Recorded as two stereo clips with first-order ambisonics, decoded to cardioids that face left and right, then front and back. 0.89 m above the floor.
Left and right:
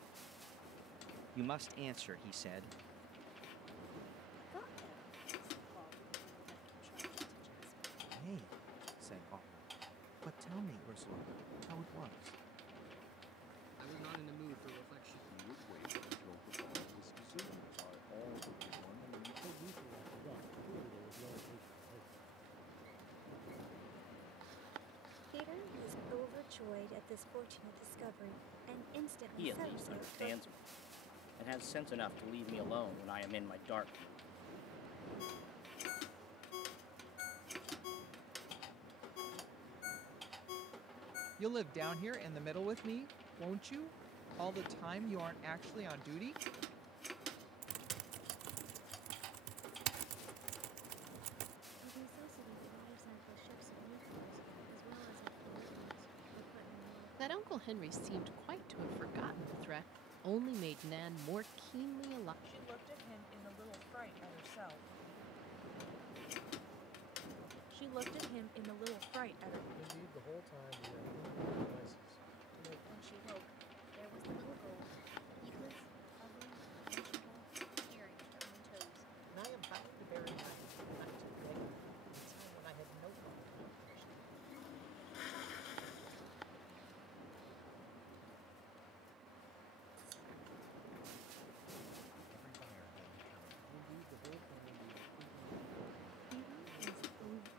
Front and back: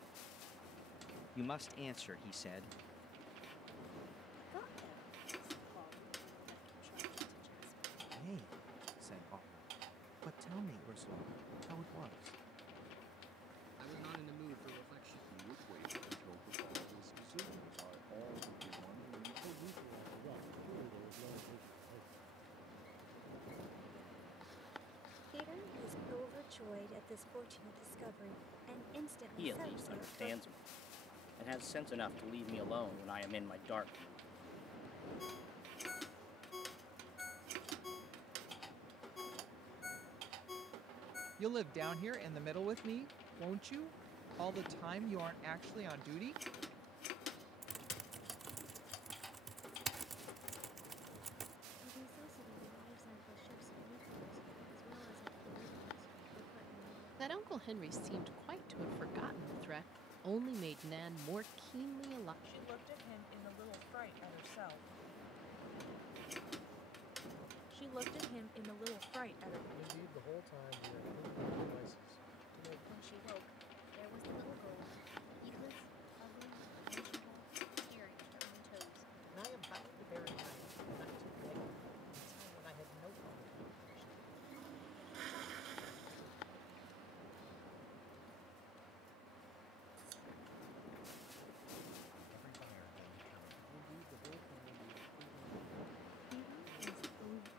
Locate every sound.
1.4 s a man speaking: 70° right
4.3 s a woman speaking: 25° left
8.1 s a man speaking: 140° right
13.8 s a man speaking: 140° right
15.3 s a man speaking: 130° left
19.4 s a man speaking: 170° right
25.3 s a woman speaking: 100° right
29.4 s a man speaking: 65° left
35.2 s a ringtone: 80° left
41.4 s a woman speaking: 150° right
47.6 s typing on a keyboard: 110° right
51.8 s a woman speaking: 90° right
57.2 s a woman speaking: 120° right
62.4 s a woman speaking: 10° left
67.7 s a woman speaking: 90° right
69.7 s a man speaking: 20° left
72.9 s a woman speaking: 5° right
79.3 s a man speaking: 75° right
84.3 s a toilet flushing: 130° left
90.0 s a pop: 140° right
92.3 s a man speaking: 15° left
93.7 s a man speaking: 95° right
96.3 s a woman speaking: 40° right